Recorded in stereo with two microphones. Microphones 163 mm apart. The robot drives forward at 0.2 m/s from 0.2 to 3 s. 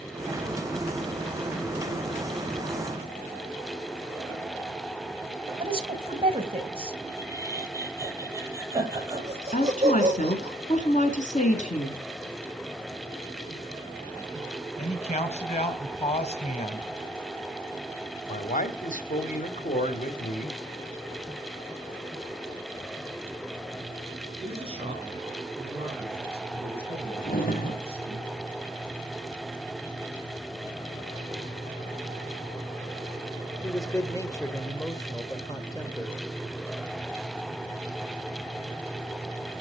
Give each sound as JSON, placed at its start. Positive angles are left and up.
{"t": 5.6, "sound": "a woman speaking", "side_deg": -35, "distance_m": 1.9}
{"t": 7.2, "sound": "laughter", "side_deg": -20, "distance_m": 9.5}
{"t": 9.5, "sound": "a woman speaking", "side_deg": 50, "distance_m": 4.0}
{"t": 14.8, "sound": "a man speaking", "side_deg": 45, "distance_m": 2.0}
{"t": 18.3, "sound": "a man speaking", "side_deg": 55, "distance_m": 1.7}
{"t": 24.4, "sound": "a man speaking", "side_deg": -35, "distance_m": 6.0}
{"t": 27.2, "sound": "a drawer", "side_deg": 65, "distance_m": 3.5}
{"t": 33.6, "sound": "a man speaking", "side_deg": 20, "distance_m": 1.1}